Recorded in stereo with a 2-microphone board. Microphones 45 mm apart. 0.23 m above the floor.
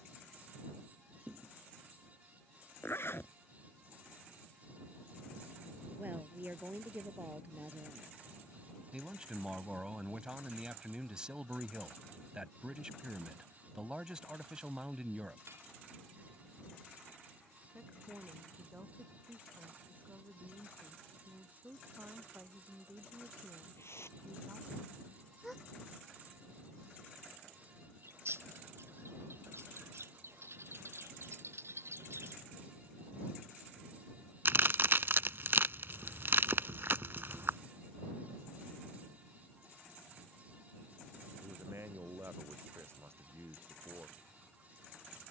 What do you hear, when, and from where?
1.3 s a thud: 15° right (ahead or behind)
2.8 s a zipper: 60° left (ahead or behind)
6.0 s a woman speaking: 40° right (ahead or behind)
8.9 s a man speaking: 20° right (ahead or behind)
15.5 s cutlery clinking: 65° right (ahead or behind)
17.7 s a woman speaking: 35° right (ahead or behind)
23.8 s a whoosh: 70° left (ahead or behind)
25.4 s a gasp: 5° left (ahead or behind)
28.0 s a bird: 65° right (ahead or behind)
34.5 s a crack: 55° right (ahead or behind)
41.4 s a man speaking: 65° right (ahead or behind)